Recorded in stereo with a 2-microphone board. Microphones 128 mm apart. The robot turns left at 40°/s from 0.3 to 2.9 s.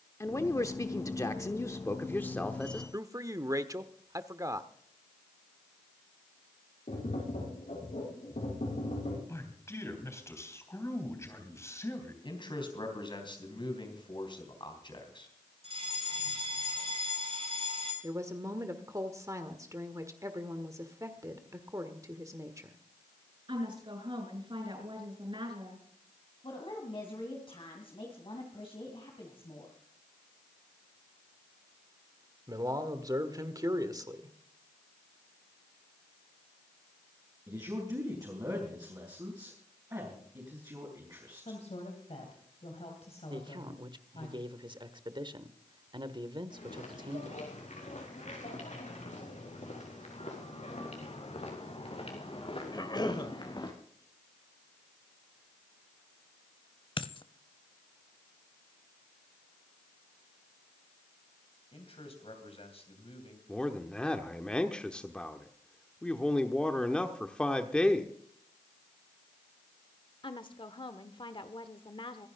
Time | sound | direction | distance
0.2 | a man speaking | 25° left (ahead or behind) | 0.8 m
2.9 | a man speaking | 25° right (ahead or behind) | 0.8 m
6.9 | tapping | 70° left (ahead or behind) | 7 m
9.3 | a man speaking | 20° left (ahead or behind) | 3 m
12.2 | a man speaking | 40° left (ahead or behind) | 3.5 m
15.6 | a fire alarm | 50° right (ahead or behind) | 6 m
18.0 | a woman speaking | 25° right (ahead or behind) | 1.4 m
23.5 | a woman speaking | 40° right (ahead or behind) | 7 m
26.4 | a woman speaking | 45° left (ahead or behind) | 2.5 m
32.5 | a man speaking | 30° right (ahead or behind) | 1.6 m
37.5 | a man speaking | 30° right (ahead or behind) | 5 m
41.5 | a woman speaking | 55° left (ahead or behind) | 3 m
43.3 | a man speaking | 35° right (ahead or behind) | 1.1 m
46.5 | footsteps | 70° left (ahead or behind) | 6.5 m
52.7 | a cough | 35° left (ahead or behind) | 1.7 m
57.0 | a dropped coin | 40° left (ahead or behind) | 0.5 m
61.7 | a man speaking | 50° left (ahead or behind) | 3 m
63.5 | a man speaking | 10° left (ahead or behind) | 1.0 m
70.2 | a woman speaking | 40° left (ahead or behind) | 1.0 m